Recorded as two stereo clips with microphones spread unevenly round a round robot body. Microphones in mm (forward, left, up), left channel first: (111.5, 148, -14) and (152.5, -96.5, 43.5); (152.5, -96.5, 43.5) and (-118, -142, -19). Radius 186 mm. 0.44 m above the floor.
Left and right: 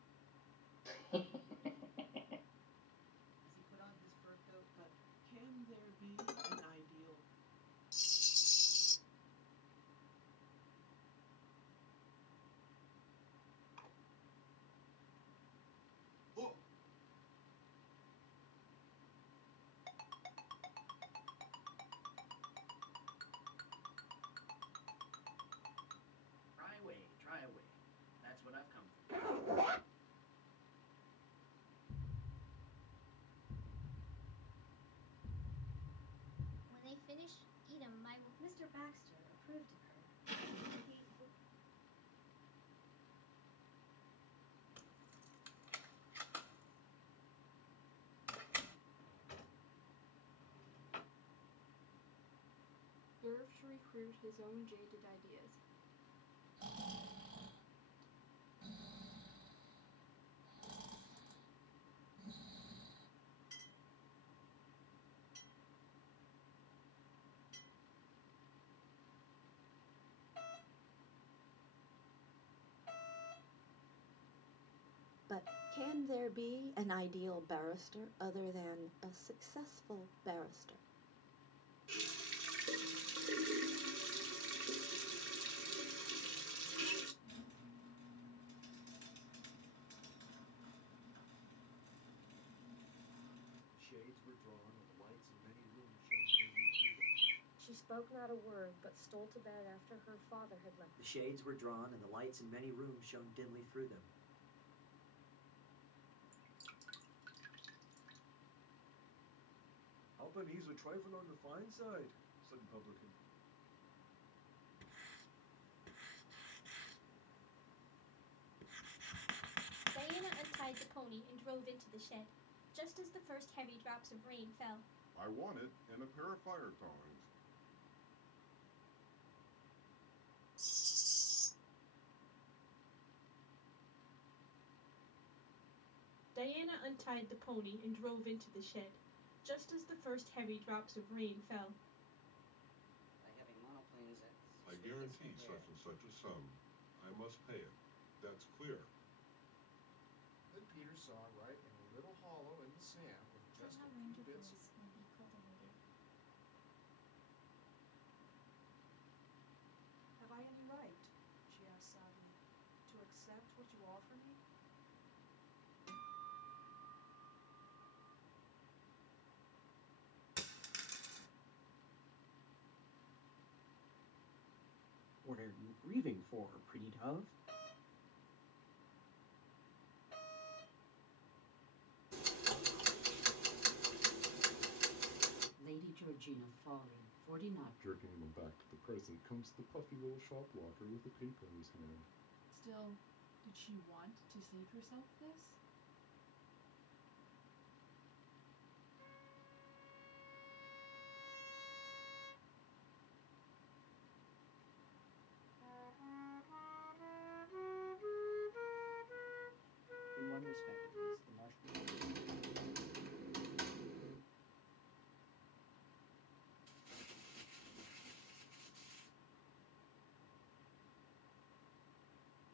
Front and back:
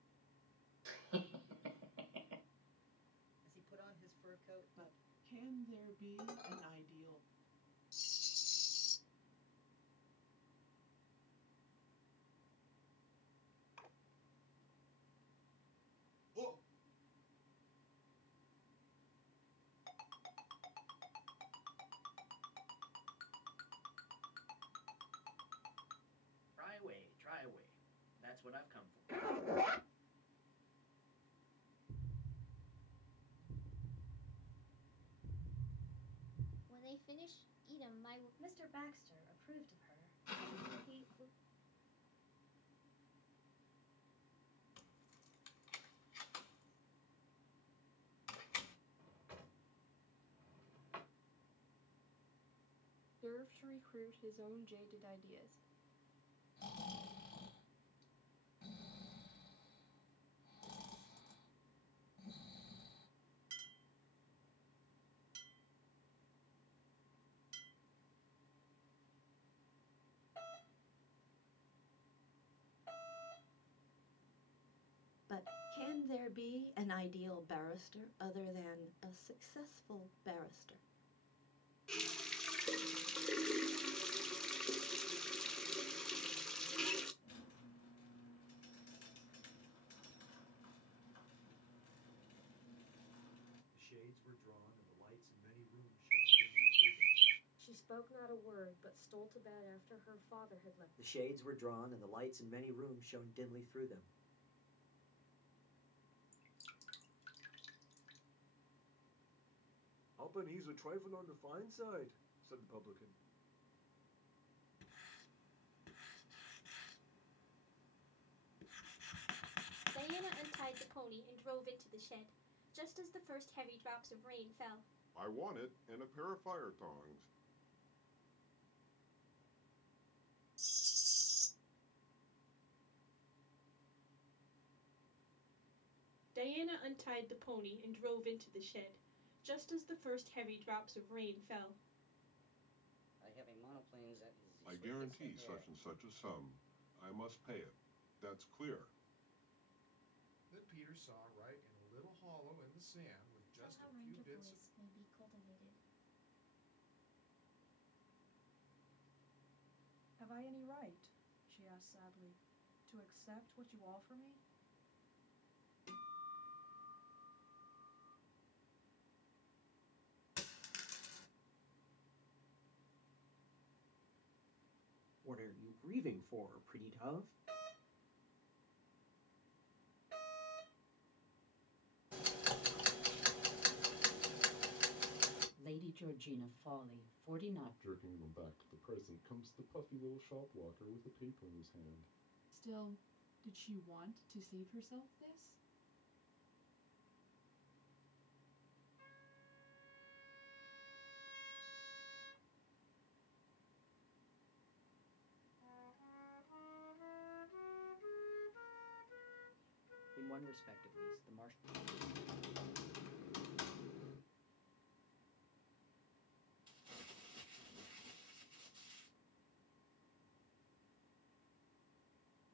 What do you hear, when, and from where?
0.8 s laughter: 170° right, 1.9 m
3.4 s a man speaking: 125° right, 1.6 m
4.8 s a woman speaking: 100° right, 3 m
6.2 s dishes clattering: 80° left, 0.6 m
7.9 s a rattle: 30° left, 0.5 m
13.8 s a splash: 85° right, 3 m
16.4 s a shout: 120° right, 2 m
19.9 s a ringtone: 35° right, 1.4 m
26.6 s a man speaking: 115° right, 2.5 m
29.1 s a zipper: 90° right, 2.5 m
31.9 s an explosion: 155° right, 1.2 m
36.7 s a woman speaking: 75° right, 1.1 m
38.4 s a woman speaking: 90° right, 3 m
40.3 s a zipper: 25° right, 1.4 m
44.8 s keys jangling: 15° left, 0.9 m
49.0 s a drawer: 125° left, 0.7 m
53.2 s a woman speaking: 95° right, 1.9 m
56.6 s snoring: 50° right, 2 m
63.5 s a clink: 165° right, 1.8 m
70.3 s a doorbell: 80° right, 3.5 m
75.3 s a woman speaking: 5° left, 0.8 m
81.9 s a running tap: 95° right, 0.6 m
87.2 s a squeak: 30° right, 1.6 m
93.7 s a man speaking: 170° right, 1.6 m
96.1 s a bird: 150° right, 0.5 m
97.6 s a woman speaking: 40° right, 1.2 m
101.0 s a man speaking: 85° right, 1.3 m
106.3 s dripping: 65° right, 1.1 m
110.2 s a man speaking: 110° right, 1.1 m
114.8 s writing: 35° right, 1.0 m
119.9 s a woman speaking: 150° right, 1.4 m
125.2 s a man speaking: 110° right, 0.9 m
130.6 s a rattle: 120° right, 1.8 m
136.3 s a woman speaking: 170° right, 1.1 m
143.2 s a man speaking: 95° right, 2.0 m
144.7 s a man speaking: 90° right, 2.5 m
150.5 s a man speaking: 170° right, 1.6 m
153.6 s a woman speaking: 45° right, 2.5 m
160.2 s a woman speaking: 90° right, 2.5 m
165.9 s a guitar: 60° right, 1.4 m
170.4 s a dropped coin: 35° right, 1.1 m
175.2 s a woman speaking: 155° right, 0.8 m
177.5 s a doorbell: 160° right, 1.7 m
182.1 s ticking: 90° right, 1.8 m
185.6 s a woman speaking: 110° right, 1.9 m
187.8 s a man speaking: 95° left, 1.0 m
192.5 s a woman speaking: 105° right, 3 m
199.0 s a trumpet: 100° right, 3 m
205.6 s a flute: 5° left, 0.6 m
210.2 s a man speaking: 130° right, 0.7 m
211.6 s typing on a keyboard: 20° right, 0.6 m
216.7 s crumpling: 105° right, 2.5 m